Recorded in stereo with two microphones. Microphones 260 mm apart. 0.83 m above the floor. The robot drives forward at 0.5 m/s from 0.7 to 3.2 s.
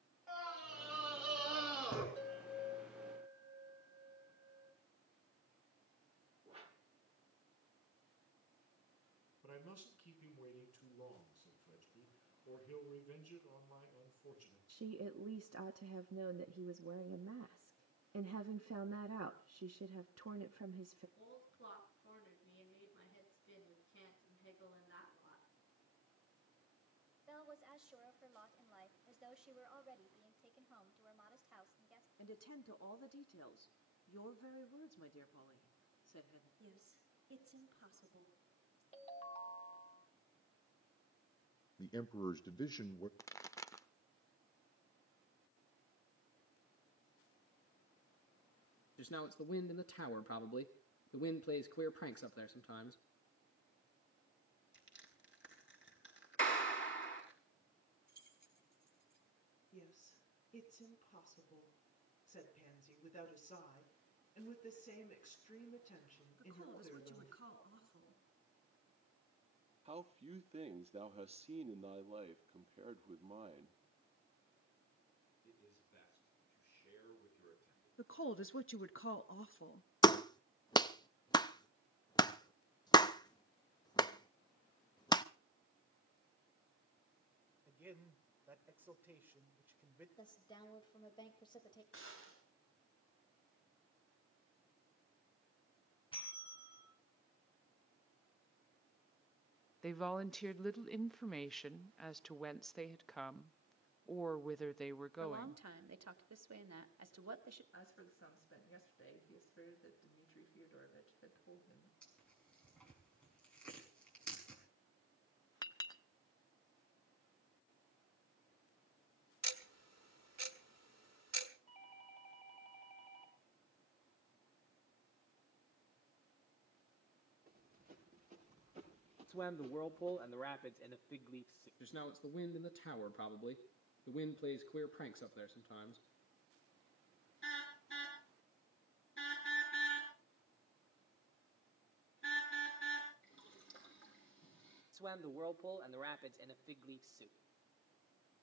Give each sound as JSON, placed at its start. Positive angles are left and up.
{"t": 0.3, "sound": "a scream", "side_deg": -5, "distance_m": 9.0}
{"t": 2.1, "sound": "a bell", "side_deg": 5, "distance_m": 10.0}
{"t": 6.5, "sound": "a whoosh", "side_deg": -20, "distance_m": 2.5}
{"t": 9.4, "sound": "a man speaking", "side_deg": 65, "distance_m": 6.5}
{"t": 14.7, "sound": "a woman speaking", "side_deg": -60, "distance_m": 1.1}
{"t": 21.2, "sound": "a woman speaking", "side_deg": 45, "distance_m": 9.5}
{"t": 27.3, "sound": "a woman speaking", "side_deg": -5, "distance_m": 3.0}
{"t": 32.2, "sound": "a woman speaking", "side_deg": 65, "distance_m": 1.8}
{"t": 36.6, "sound": "a woman speaking", "side_deg": -50, "distance_m": 4.5}
{"t": 38.9, "sound": "a ringtone", "side_deg": 20, "distance_m": 1.5}
{"t": 41.8, "sound": "a man speaking", "side_deg": 15, "distance_m": 0.6}
{"t": 43.2, "sound": "a pop", "side_deg": 10, "distance_m": 0.5}
{"t": 49.0, "sound": "a man speaking", "side_deg": 55, "distance_m": 0.9}
{"t": 54.7, "sound": "crushing", "side_deg": 40, "distance_m": 3.5}
{"t": 56.4, "sound": "a clap", "side_deg": 45, "distance_m": 6.0}
{"t": 58.1, "sound": "keys jangling", "side_deg": -30, "distance_m": 5.5}
{"t": 59.7, "sound": "a woman speaking", "side_deg": 25, "distance_m": 8.5}
{"t": 66.4, "sound": "a woman speaking", "side_deg": -45, "distance_m": 7.5}
{"t": 69.8, "sound": "a man speaking", "side_deg": -20, "distance_m": 1.2}
{"t": 75.4, "sound": "a man speaking", "side_deg": 35, "distance_m": 8.5}
{"t": 78.0, "sound": "a woman speaking", "side_deg": 50, "distance_m": 1.0}
{"t": 80.0, "sound": "a clap", "side_deg": 15, "distance_m": 0.6}
{"t": 87.7, "sound": "a man speaking", "side_deg": -5, "distance_m": 2.5}
{"t": 90.2, "sound": "a woman speaking", "side_deg": 15, "distance_m": 4.0}
{"t": 91.9, "sound": "a gunshot", "side_deg": 50, "distance_m": 7.0}
{"t": 96.1, "sound": "a bell", "side_deg": 20, "distance_m": 5.5}
{"t": 99.8, "sound": "a woman speaking", "side_deg": 0, "distance_m": 0.6}
{"t": 105.2, "sound": "a woman speaking", "side_deg": -65, "distance_m": 1.7}
{"t": 107.7, "sound": "a woman speaking", "side_deg": 50, "distance_m": 4.5}
{"t": 112.0, "sound": "tearing paper", "side_deg": 5, "distance_m": 5.5}
{"t": 115.6, "sound": "a clink", "side_deg": 15, "distance_m": 0.7}
{"t": 119.4, "sound": "ticking", "side_deg": -70, "distance_m": 1.3}
{"t": 121.7, "sound": "a doorbell", "side_deg": 25, "distance_m": 7.0}
{"t": 127.5, "sound": "running footsteps", "side_deg": -35, "distance_m": 6.5}
{"t": 129.3, "sound": "a man speaking", "side_deg": 10, "distance_m": 0.9}
{"t": 131.8, "sound": "a man speaking", "side_deg": 45, "distance_m": 1.2}
{"t": 137.4, "sound": "a car horn", "side_deg": 45, "distance_m": 6.0}
{"t": 143.2, "sound": "boiling", "side_deg": 45, "distance_m": 6.0}
{"t": 144.9, "sound": "a man speaking", "side_deg": -10, "distance_m": 1.3}